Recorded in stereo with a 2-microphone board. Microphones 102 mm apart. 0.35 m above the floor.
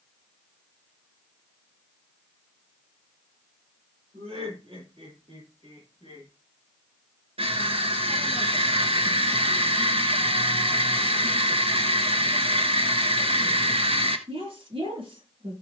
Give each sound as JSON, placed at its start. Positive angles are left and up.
{"t": 4.1, "sound": "laughter", "side_deg": -75, "distance_m": 7.5}
{"t": 7.4, "sound": "crushing", "side_deg": -70, "distance_m": 0.9}
{"t": 14.3, "sound": "a woman speaking", "side_deg": -70, "distance_m": 7.0}